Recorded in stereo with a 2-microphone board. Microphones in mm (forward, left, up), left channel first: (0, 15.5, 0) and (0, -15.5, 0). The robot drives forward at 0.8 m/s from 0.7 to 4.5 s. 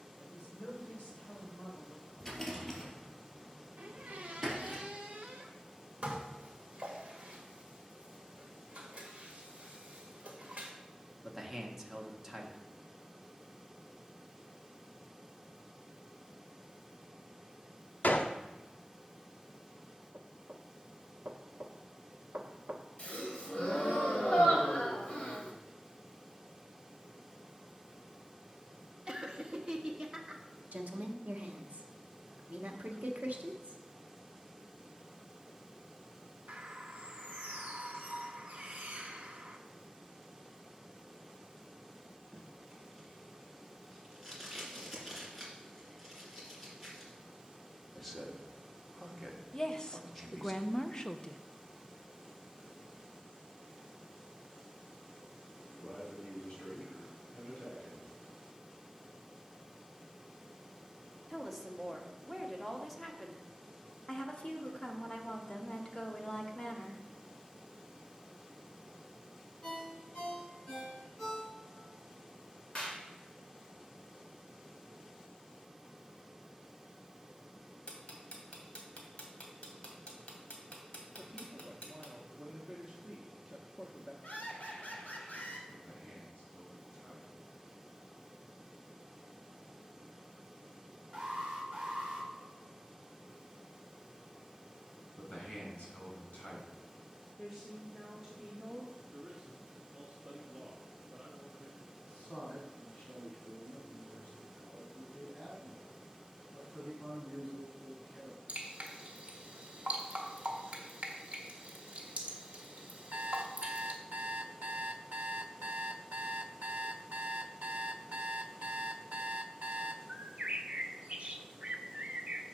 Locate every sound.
0.2 s a woman speaking: 75° left (ahead or behind), 3.5 m; by 2.1 s 60° left (ahead or behind), 4 m
2.2 s a rattle: 15° left (ahead or behind), 2.5 m; by 4.8 s 10° left (ahead or behind), 4.5 m
3.8 s a squeak: 70° right (ahead or behind), 1.0 m; by 5.6 s 45° right (ahead or behind), 1.3 m
6.0 s dishes clattering: 45° right (ahead or behind), 2 m
11.2 s a man speaking: 10° right (ahead or behind), 1.3 m
18.0 s a gunshot: 60° left (ahead or behind), 0.6 m
20.1 s knocking: 65° right (ahead or behind), 1.0 m
23.0 s a gasp: 40° left (ahead or behind), 2.0 m
29.1 s laughter: 30° right (ahead or behind), 1.3 m
30.7 s a woman speaking: 55° right (ahead or behind), 1.2 m
36.5 s a bird: 75° right (ahead or behind), 1.1 m
42.3 s tape being pulled: centre (ahead or behind), 3 m
48.0 s a man speaking: 5° left (ahead or behind), 1.5 m
49.5 s a woman speaking: 30° left (ahead or behind), 0.5 m
55.7 s a man speaking: 40° left (ahead or behind), 2.5 m
61.3 s a woman speaking: centre (ahead or behind), 1.2 m
64.1 s a woman speaking: 30° left (ahead or behind), 1.4 m
69.6 s a ringtone: 25° left (ahead or behind), 4 m
72.8 s a clap: 35° left (ahead or behind), 3 m
77.9 s ticking: 40° left (ahead or behind), 1.9 m
81.2 s a woman speaking: 20° right (ahead or behind), 1.1 m
84.2 s laughter: 55° left (ahead or behind), 2 m
85.7 s a man speaking: 45° left (ahead or behind), 4 m
91.1 s an alarm: 25° right (ahead or behind), 2.5 m
95.2 s a man speaking: 45° left (ahead or behind), 4 m
97.4 s a woman speaking: 5° right (ahead or behind), 1.8 m
99.0 s a man speaking: 30° right (ahead or behind), 1.6 m
102.0 s a man speaking: 45° left (ahead or behind), 4 m
108.5 s dripping: 45° right (ahead or behind), 1.3 m
113.1 s an alarm clock: 65° right (ahead or behind), 0.6 m
120.1 s a bird: 45° right (ahead or behind), 0.7 m